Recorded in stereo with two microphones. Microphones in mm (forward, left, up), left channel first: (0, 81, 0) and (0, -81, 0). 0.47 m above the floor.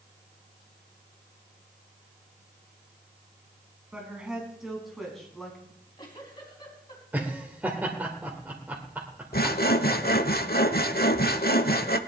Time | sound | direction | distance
3.9 | a woman speaking | 5° right (ahead or behind) | 4 m
5.7 | a giggle | 30° left (ahead or behind) | 4 m
7.1 | laughter | 10° right (ahead or behind) | 1.9 m
9.3 | sawing | 75° left (ahead or behind) | 0.9 m